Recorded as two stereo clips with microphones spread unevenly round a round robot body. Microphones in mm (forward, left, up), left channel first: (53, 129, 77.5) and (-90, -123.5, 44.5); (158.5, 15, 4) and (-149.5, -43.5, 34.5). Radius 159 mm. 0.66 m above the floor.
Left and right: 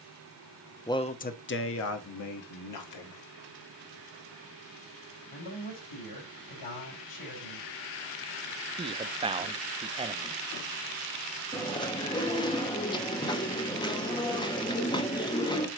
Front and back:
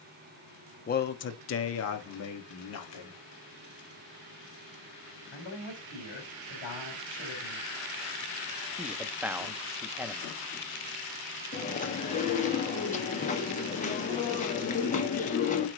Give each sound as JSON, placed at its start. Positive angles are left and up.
{"t": 0.9, "sound": "a man speaking", "azimuth_deg": -20, "distance_m": 0.9}
{"t": 5.3, "sound": "a man speaking", "azimuth_deg": 60, "distance_m": 4.5}
{"t": 8.8, "sound": "a man speaking", "azimuth_deg": -80, "distance_m": 0.7}
{"t": 11.5, "sound": "chewing", "azimuth_deg": -10, "distance_m": 1.2}